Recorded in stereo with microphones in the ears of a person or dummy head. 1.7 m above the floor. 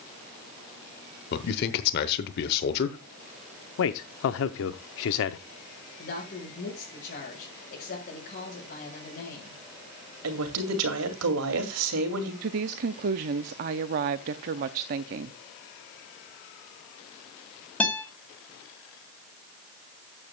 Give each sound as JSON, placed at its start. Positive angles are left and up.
{"t": 1.3, "sound": "a man speaking", "side_deg": 60, "distance_m": 1.0}
{"t": 3.8, "sound": "a man speaking", "side_deg": 55, "distance_m": 0.8}
{"t": 6.0, "sound": "a woman speaking", "side_deg": 50, "distance_m": 6.0}
{"t": 10.2, "sound": "a woman speaking", "side_deg": -75, "distance_m": 2.5}
{"t": 12.4, "sound": "a woman speaking", "side_deg": -35, "distance_m": 0.6}
{"t": 17.8, "sound": "a guitar", "side_deg": 5, "distance_m": 1.7}